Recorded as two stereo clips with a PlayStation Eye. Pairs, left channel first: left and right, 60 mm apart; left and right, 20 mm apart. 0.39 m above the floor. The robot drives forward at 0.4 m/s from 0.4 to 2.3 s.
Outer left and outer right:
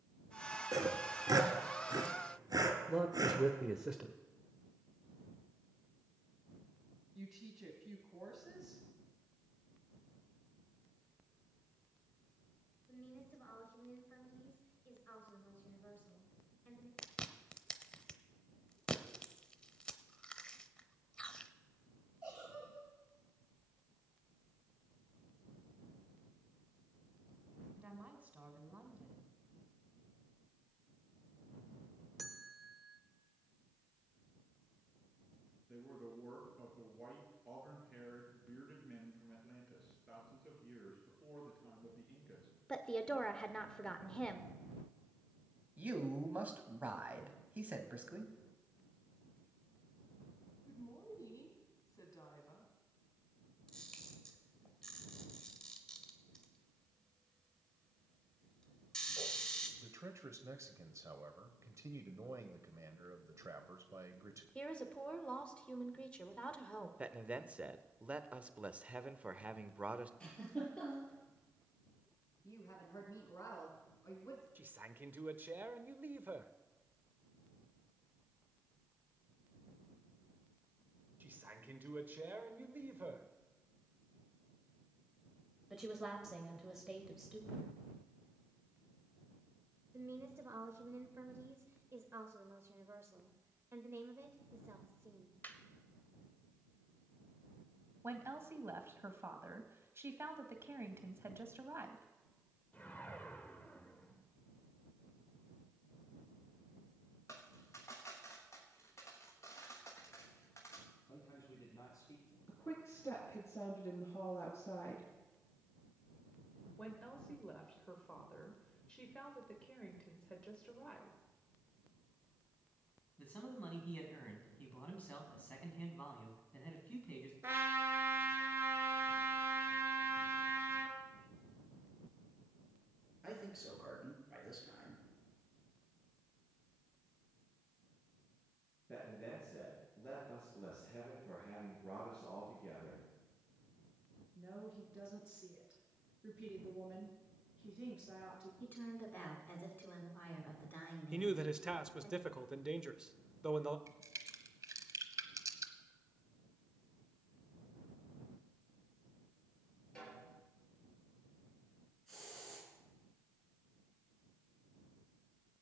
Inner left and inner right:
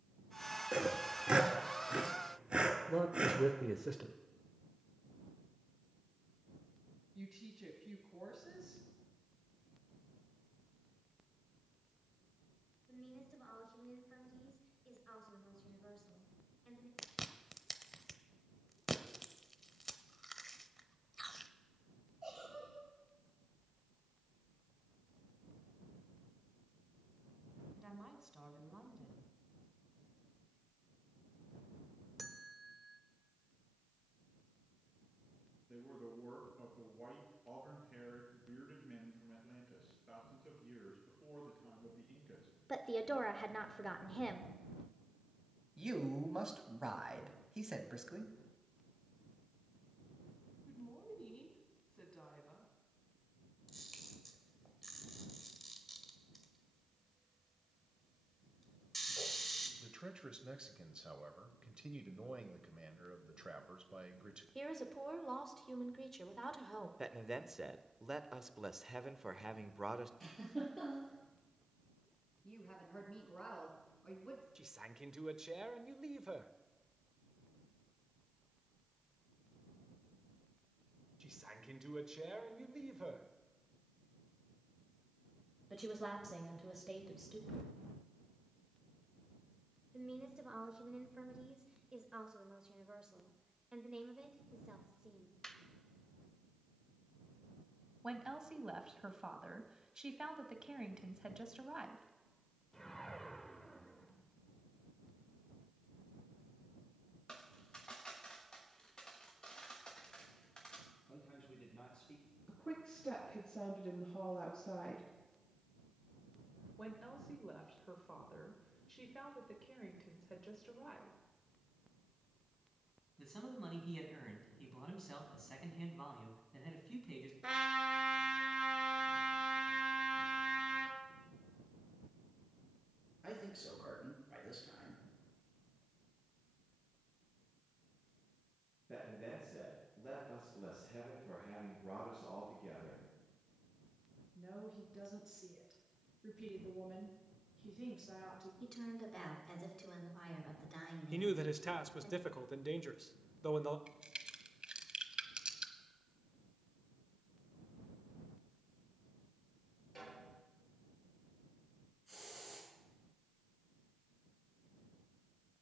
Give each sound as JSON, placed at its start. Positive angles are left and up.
{"t": 0.7, "sound": "sawing", "side_deg": -65, "distance_m": 2.5}
{"t": 2.9, "sound": "a man speaking", "side_deg": -10, "distance_m": 0.9}
{"t": 7.2, "sound": "a woman speaking", "side_deg": -10, "distance_m": 2.5}
{"t": 12.9, "sound": "a woman speaking", "side_deg": 30, "distance_m": 4.5}
{"t": 17.0, "sound": "chewing", "side_deg": 15, "distance_m": 0.8}
{"t": 22.2, "sound": "a giggle", "side_deg": -20, "distance_m": 8.0}
{"t": 27.8, "sound": "a woman speaking", "side_deg": -20, "distance_m": 2.5}
{"t": 32.2, "sound": "a bell", "side_deg": 0, "distance_m": 1.1}
{"t": 35.7, "sound": "a man speaking", "side_deg": 0, "distance_m": 7.5}
{"t": 42.7, "sound": "a woman speaking", "side_deg": 15, "distance_m": 0.9}
{"t": 45.8, "sound": "a man speaking", "side_deg": -30, "distance_m": 1.9}
{"t": 50.7, "sound": "a woman speaking", "side_deg": 65, "distance_m": 3.0}
{"t": 53.7, "sound": "a camera shutter", "side_deg": 10, "distance_m": 1.7}
{"t": 59.8, "sound": "a man speaking", "side_deg": -55, "distance_m": 1.3}
{"t": 64.5, "sound": "a woman speaking", "side_deg": 20, "distance_m": 1.4}
{"t": 67.0, "sound": "a man speaking", "side_deg": -25, "distance_m": 0.8}
{"t": 70.2, "sound": "a giggle", "side_deg": 15, "distance_m": 6.5}
{"t": 72.4, "sound": "a woman speaking", "side_deg": 60, "distance_m": 4.5}
{"t": 74.5, "sound": "a man speaking", "side_deg": -35, "distance_m": 1.0}
{"t": 81.2, "sound": "a man speaking", "side_deg": -30, "distance_m": 1.6}
{"t": 85.7, "sound": "a woman speaking", "side_deg": -5, "distance_m": 1.5}
{"t": 89.9, "sound": "a woman speaking", "side_deg": -45, "distance_m": 1.2}
{"t": 95.4, "sound": "laughter", "side_deg": 30, "distance_m": 1.7}
{"t": 98.0, "sound": "a woman speaking", "side_deg": -40, "distance_m": 1.8}
{"t": 102.7, "sound": "a whoosh", "side_deg": 25, "distance_m": 1.4}
{"t": 107.3, "sound": "a dropped coin", "side_deg": 50, "distance_m": 4.5}
{"t": 111.1, "sound": "a man speaking", "side_deg": 65, "distance_m": 3.0}
{"t": 112.5, "sound": "a woman speaking", "side_deg": 50, "distance_m": 4.0}
{"t": 116.8, "sound": "a woman speaking", "side_deg": 15, "distance_m": 1.5}
{"t": 123.2, "sound": "a man speaking", "side_deg": 25, "distance_m": 4.0}
{"t": 127.4, "sound": "a trumpet", "side_deg": -40, "distance_m": 2.5}
{"t": 133.2, "sound": "a man speaking", "side_deg": -10, "distance_m": 7.0}
{"t": 138.9, "sound": "a man speaking", "side_deg": 15, "distance_m": 6.0}
{"t": 144.3, "sound": "a woman speaking", "side_deg": -20, "distance_m": 6.5}
{"t": 148.6, "sound": "a woman speaking", "side_deg": 35, "distance_m": 4.5}
{"t": 151.1, "sound": "a man speaking", "side_deg": -15, "distance_m": 0.8}
{"t": 153.9, "sound": "a crack", "side_deg": -65, "distance_m": 1.1}
{"t": 159.9, "sound": "a snare drum", "side_deg": 10, "distance_m": 7.0}
{"t": 162.1, "sound": "a hiss", "side_deg": 5, "distance_m": 6.0}